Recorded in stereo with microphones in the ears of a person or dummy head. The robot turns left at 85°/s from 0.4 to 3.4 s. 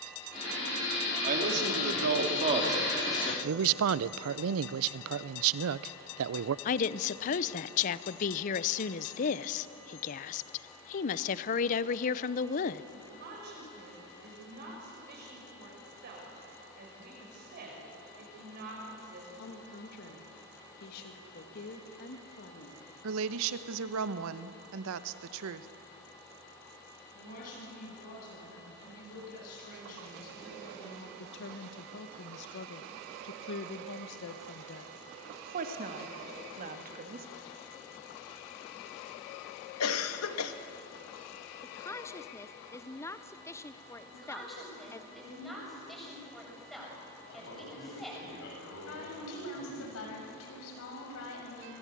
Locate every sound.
1.2 s a man speaking: 40° right, 3 m; by 3.3 s 145° left, 3 m
3.4 s a man speaking: 75° right (ahead or behind), 0.5 m
6.7 s a woman speaking: 45° left (ahead or behind), 0.7 m
12.9 s a woman speaking: 50° right (ahead or behind), 7.5 m
19.4 s a woman speaking: 50° left (ahead or behind), 2 m
23.0 s a woman speaking: 75° right (ahead or behind), 1.0 m
27.1 s a woman speaking: 45° left (ahead or behind), 10 m
31.2 s a woman speaking: 65° left (ahead or behind), 1.0 m
35.3 s a woman speaking: 45° right (ahead or behind), 1.8 m
39.8 s a cough: 85° left, 1.5 m
41.6 s a woman speaking: 15° left (ahead or behind), 0.8 m
44.0 s a woman speaking: centre (ahead or behind), 8 m
47.2 s a man speaking: 70° left (ahead or behind), 8.5 m
48.9 s a woman speaking: 80° left, 6 m